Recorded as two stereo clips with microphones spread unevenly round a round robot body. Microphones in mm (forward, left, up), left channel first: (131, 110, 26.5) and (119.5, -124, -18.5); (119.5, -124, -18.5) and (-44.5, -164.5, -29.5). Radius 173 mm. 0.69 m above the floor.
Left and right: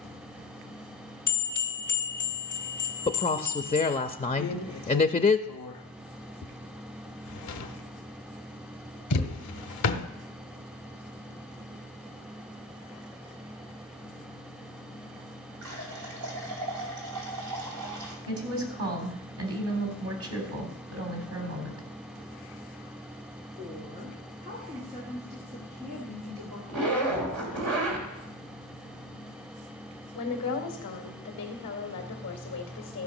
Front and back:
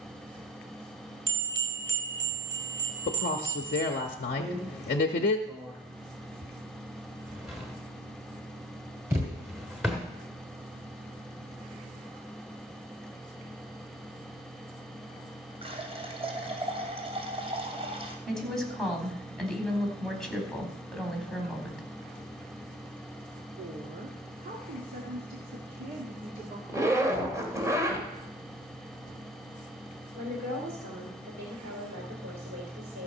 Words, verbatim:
But Crofts was there last night, and if it is... And he was calm, and even looked more cheerful, but only for a moment. When the girl was gone, the big fellow led the horse away to the stable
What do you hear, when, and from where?
1.3 s a bell: 145° left, 1.2 m
3.1 s a woman speaking: 15° left, 0.6 m
4.4 s a drawer: 105° left, 0.7 m
9.1 s a thud: 115° left, 1.5 m
15.6 s a running tap: 110° right, 3 m
18.3 s a woman speaking: 75° right, 4 m
23.6 s a woman speaking: 150° right, 1.8 m
26.7 s a zipper: 95° right, 3 m
30.1 s a woman speaking: 140° left, 2.5 m